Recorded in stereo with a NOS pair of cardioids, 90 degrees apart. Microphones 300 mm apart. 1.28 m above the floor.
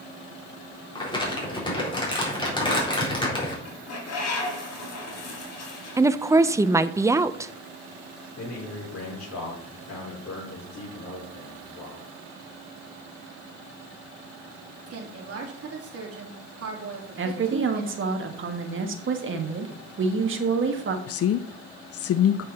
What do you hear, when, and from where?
0.9 s crumpling: 15° left, 4 m
3.6 s a bird: 55° left, 3 m
6.0 s a woman speaking: 10° right, 0.5 m
8.4 s a man speaking: 60° left, 4.5 m
14.9 s a woman speaking: 50° right, 3 m
17.2 s a woman speaking: 40° right, 1.6 m
21.1 s a woman speaking: 50° left, 0.5 m